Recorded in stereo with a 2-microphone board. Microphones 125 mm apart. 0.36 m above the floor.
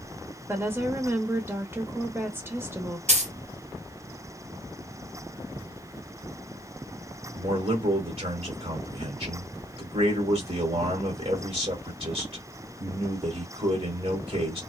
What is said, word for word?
But as I remembered Doctor Corbett's testimony... The more liberal the terms of comprehension, the greater was the alarm of every separatist who knew that he could in no case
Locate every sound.
0.5 s a woman speaking: 15° right (ahead or behind), 0.8 m
3.1 s a dropped coin: 70° right (ahead or behind), 1.1 m
7.3 s a man speaking: 50° right (ahead or behind), 1.3 m